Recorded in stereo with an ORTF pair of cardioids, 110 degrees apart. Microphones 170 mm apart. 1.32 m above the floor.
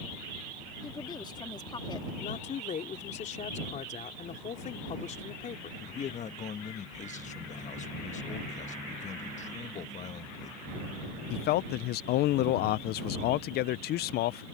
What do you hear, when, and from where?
0.8 s a woman speaking: 25° left
2.2 s a woman speaking: 45° left
5.8 s a man speaking: 45° left
11.3 s a man speaking: 70° left